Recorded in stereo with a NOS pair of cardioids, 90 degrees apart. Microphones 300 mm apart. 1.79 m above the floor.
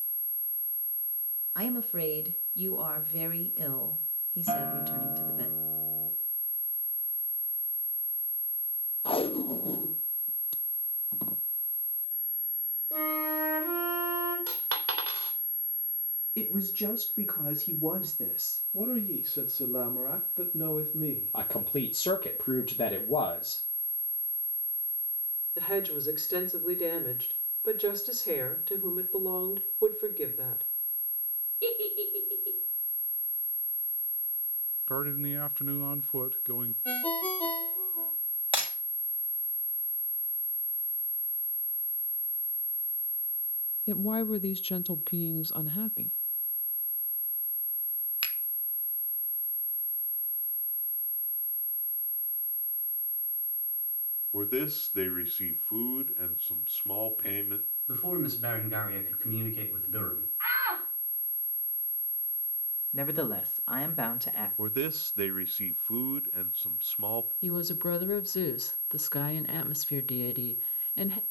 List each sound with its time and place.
1.6 s a woman speaking: 55° right, 2.5 m
4.5 s a guitar: 20° right, 6.5 m
9.1 s tape being pulled: 20° left, 1.3 m
12.9 s a flute: 10° right, 7 m
14.5 s a dropped coin: 50° right, 3.5 m
16.4 s a woman speaking: 5° right, 3 m
18.7 s a man speaking: 15° right, 4.5 m
21.3 s a man speaking: 15° left, 3 m
25.6 s a woman speaking: 15° right, 6.5 m
31.6 s a giggle: 60° right, 4.5 m
34.9 s a man speaking: 65° right, 0.8 m
36.9 s a ringtone: 5° left, 3 m
38.5 s breaking glass: 15° right, 6.5 m
43.9 s a woman speaking: 20° left, 0.6 m
48.2 s a finger snap: 15° right, 1.7 m
54.3 s a man speaking: straight ahead, 3.5 m
57.9 s a man speaking: 50° right, 5.5 m
60.4 s a shout: 10° right, 7 m
62.9 s a man speaking: 5° left, 3 m
64.6 s a man speaking: 70° right, 0.9 m
67.4 s a woman speaking: 50° left, 1.3 m